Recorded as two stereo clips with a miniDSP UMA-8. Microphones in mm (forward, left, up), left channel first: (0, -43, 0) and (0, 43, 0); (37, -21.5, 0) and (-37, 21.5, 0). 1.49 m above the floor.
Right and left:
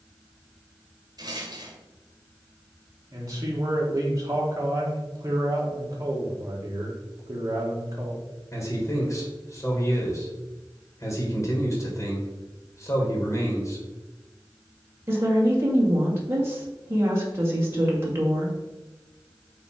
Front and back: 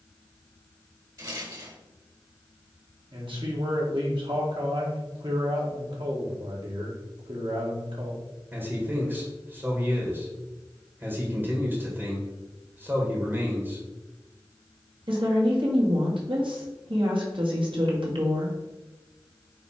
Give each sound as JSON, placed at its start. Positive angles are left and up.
{"t": 1.2, "sound": "a rattle", "azimuth_deg": 120, "distance_m": 2.0}
{"t": 3.1, "sound": "a man speaking", "azimuth_deg": 140, "distance_m": 2.0}
{"t": 8.5, "sound": "a man speaking", "azimuth_deg": -145, "distance_m": 1.8}
{"t": 15.1, "sound": "a woman speaking", "azimuth_deg": 150, "distance_m": 2.0}